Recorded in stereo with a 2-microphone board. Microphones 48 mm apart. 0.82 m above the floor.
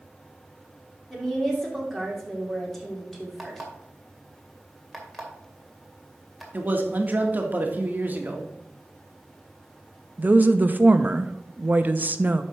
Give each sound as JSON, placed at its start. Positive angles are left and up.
{"t": 1.1, "sound": "a woman speaking", "side_deg": 5, "distance_m": 2.0}
{"t": 3.4, "sound": "an alarm clock", "side_deg": 0, "distance_m": 2.0}
{"t": 6.5, "sound": "a man speaking", "side_deg": -40, "distance_m": 1.3}
{"t": 10.2, "sound": "a woman speaking", "side_deg": -40, "distance_m": 0.6}